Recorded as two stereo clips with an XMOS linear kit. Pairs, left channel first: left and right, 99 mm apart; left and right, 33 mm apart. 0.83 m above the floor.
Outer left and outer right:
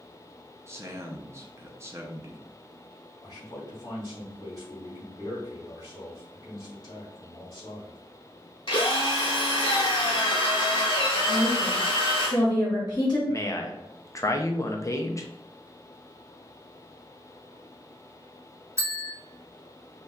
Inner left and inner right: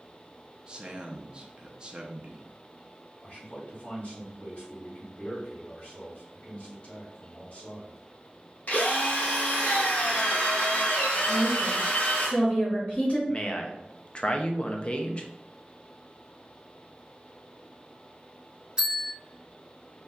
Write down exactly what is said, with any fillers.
sands at seventy. I should like to find some place where we can barricade ourselves against attack from all sides. Sylvia repeated. May I try you on a page?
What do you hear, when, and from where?
0.7 s a man speaking: 25° right (ahead or behind), 0.6 m
3.2 s a man speaking: 40° left (ahead or behind), 1.8 m
8.7 s a drill: 55° left (ahead or behind), 1.3 m
11.3 s a woman speaking: 50° left (ahead or behind), 1.6 m
13.3 s a man speaking: 30° left (ahead or behind), 0.5 m
18.8 s a bell: 30° right (ahead or behind), 1.2 m